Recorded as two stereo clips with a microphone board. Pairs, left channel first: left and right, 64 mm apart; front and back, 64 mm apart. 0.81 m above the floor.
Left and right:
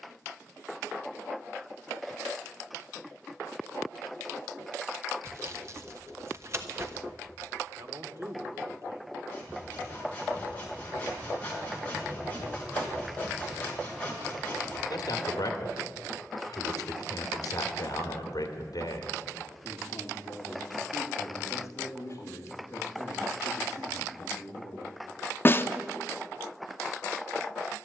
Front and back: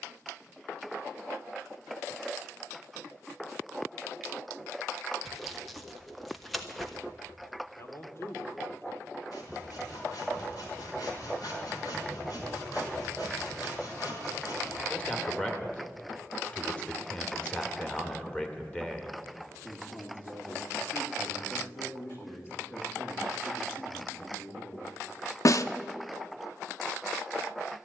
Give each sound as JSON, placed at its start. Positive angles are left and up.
{"t": 5.2, "sound": "sawing", "azimuth_deg": -90, "distance_m": 1.1}
{"t": 7.8, "sound": "a man speaking", "azimuth_deg": -45, "distance_m": 1.7}
{"t": 9.3, "sound": "sawing", "azimuth_deg": 20, "distance_m": 3.5}
{"t": 14.9, "sound": "a man speaking", "azimuth_deg": 70, "distance_m": 1.9}
{"t": 19.6, "sound": "a man speaking", "azimuth_deg": 45, "distance_m": 1.7}
{"t": 25.4, "sound": "a snare drum", "azimuth_deg": 35, "distance_m": 0.5}